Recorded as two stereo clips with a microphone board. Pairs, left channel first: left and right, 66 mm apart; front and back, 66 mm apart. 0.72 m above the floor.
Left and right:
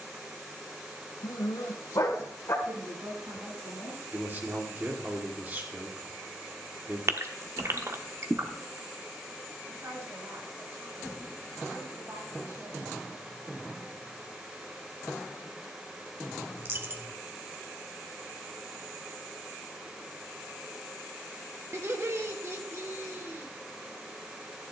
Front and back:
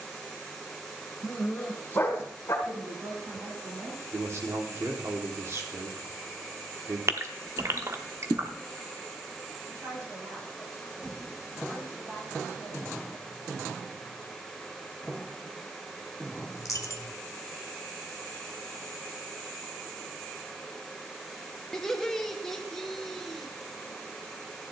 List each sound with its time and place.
1.2 s a dog barking: 85° left, 2 m; by 2.5 s 35° left, 2.5 m
2.6 s a woman speaking: 125° right, 7 m
4.1 s a man speaking: 145° right, 2.5 m
7.1 s a gasp: 135° right, 0.9 m
9.7 s a woman speaking: 135° right, 6 m
16.6 s a dropped coin: 35° right, 0.8 m
21.7 s laughter: 80° right, 1.4 m